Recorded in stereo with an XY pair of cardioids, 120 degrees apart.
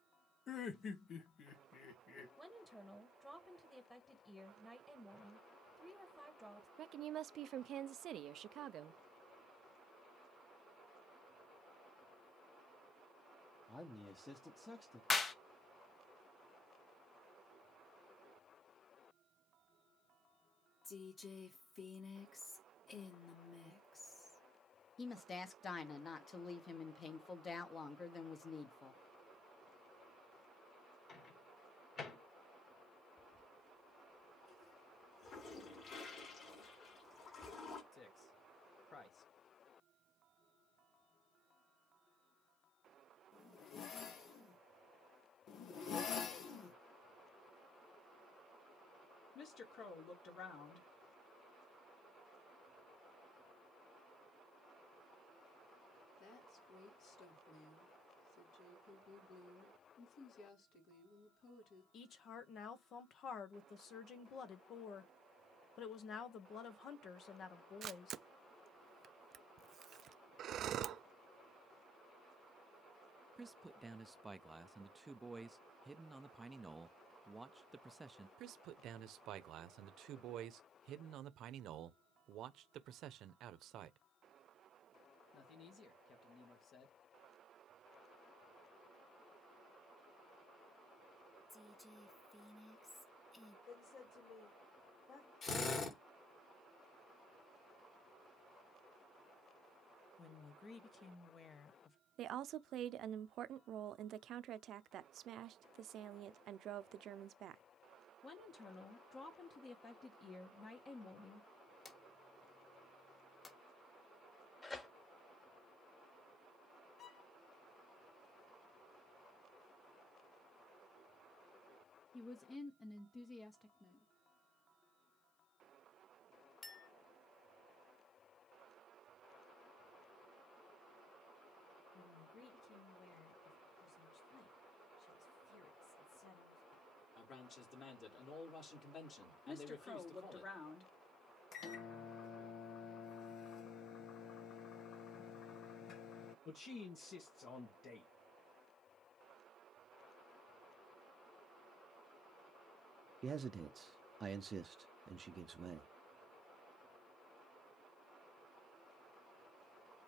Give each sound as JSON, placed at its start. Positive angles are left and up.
{"t": 0.5, "sound": "laughter", "azimuth_deg": 45, "distance_m": 1.2}
{"t": 2.4, "sound": "a woman speaking", "azimuth_deg": 10, "distance_m": 1.6}
{"t": 6.8, "sound": "a woman speaking", "azimuth_deg": -55, "distance_m": 0.6}
{"t": 13.7, "sound": "a man speaking", "azimuth_deg": 20, "distance_m": 1.2}
{"t": 15.1, "sound": "a clap", "azimuth_deg": 40, "distance_m": 1.3}
{"t": 20.8, "sound": "a woman speaking", "azimuth_deg": 40, "distance_m": 2.5}
{"t": 25.0, "sound": "a woman speaking", "azimuth_deg": 35, "distance_m": 1.5}
{"t": 31.1, "sound": "a microwave", "azimuth_deg": 50, "distance_m": 4.0}
{"t": 33.2, "sound": "a toilet flushing", "azimuth_deg": 50, "distance_m": 5.0}
{"t": 37.9, "sound": "a man speaking", "azimuth_deg": 40, "distance_m": 1.7}
{"t": 43.3, "sound": "a zipper", "azimuth_deg": 55, "distance_m": 1.5}
{"t": 45.5, "sound": "a zipper", "azimuth_deg": 70, "distance_m": 1.6}
{"t": 49.4, "sound": "a woman speaking", "azimuth_deg": 65, "distance_m": 4.0}
{"t": 56.2, "sound": "a woman speaking", "azimuth_deg": 70, "distance_m": 5.0}
{"t": 61.9, "sound": "a woman speaking", "azimuth_deg": 60, "distance_m": 1.5}
{"t": 67.8, "sound": "a camera shutter", "azimuth_deg": -50, "distance_m": 0.6}
{"t": 70.4, "sound": "breathing", "azimuth_deg": -55, "distance_m": 0.8}
{"t": 73.4, "sound": "a man speaking", "azimuth_deg": -10, "distance_m": 0.6}
{"t": 78.4, "sound": "a man speaking", "azimuth_deg": -65, "distance_m": 1.0}
{"t": 85.3, "sound": "a man speaking", "azimuth_deg": 55, "distance_m": 2.0}
{"t": 91.5, "sound": "a woman speaking", "azimuth_deg": 15, "distance_m": 2.0}
{"t": 93.7, "sound": "a woman speaking", "azimuth_deg": 60, "distance_m": 4.5}
{"t": 95.4, "sound": "a drill", "azimuth_deg": 45, "distance_m": 4.5}
{"t": 100.2, "sound": "a woman speaking", "azimuth_deg": 40, "distance_m": 1.4}
{"t": 102.2, "sound": "a woman speaking", "azimuth_deg": -60, "distance_m": 0.8}
{"t": 108.2, "sound": "a woman speaking", "azimuth_deg": 40, "distance_m": 1.7}
{"t": 111.8, "sound": "a drawer", "azimuth_deg": 30, "distance_m": 3.0}
{"t": 114.6, "sound": "tearing paper", "azimuth_deg": 30, "distance_m": 2.5}
{"t": 117.0, "sound": "a violin", "azimuth_deg": 50, "distance_m": 1.6}
{"t": 122.1, "sound": "a woman speaking", "azimuth_deg": 25, "distance_m": 1.0}
{"t": 126.6, "sound": "a clink", "azimuth_deg": 25, "distance_m": 3.0}
{"t": 131.9, "sound": "a woman speaking", "azimuth_deg": 60, "distance_m": 4.0}
{"t": 137.2, "sound": "a man speaking", "azimuth_deg": 50, "distance_m": 4.0}
{"t": 139.5, "sound": "a woman speaking", "azimuth_deg": 45, "distance_m": 3.0}
{"t": 141.5, "sound": "a microwave", "azimuth_deg": 60, "distance_m": 1.4}
{"t": 146.4, "sound": "a man speaking", "azimuth_deg": 55, "distance_m": 2.0}
{"t": 153.2, "sound": "a man speaking", "azimuth_deg": -30, "distance_m": 0.7}